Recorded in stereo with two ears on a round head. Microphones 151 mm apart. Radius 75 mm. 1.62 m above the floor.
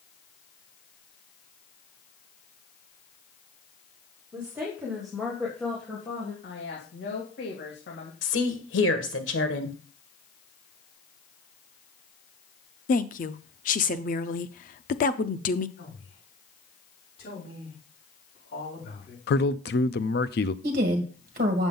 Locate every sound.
4.3 s a woman speaking: 15° right (ahead or behind), 2.5 m; by 6.3 s 15° left (ahead or behind), 4 m
6.4 s a woman speaking: 60° left (ahead or behind), 2.5 m
8.2 s a woman speaking: 75° left (ahead or behind), 1.7 m
12.9 s a woman speaking: 50° left (ahead or behind), 0.6 m
15.8 s a man speaking: 50° left (ahead or behind), 6 m
19.3 s a man speaking: 60° left (ahead or behind), 0.5 m
20.6 s a woman speaking: 45° right (ahead or behind), 1.7 m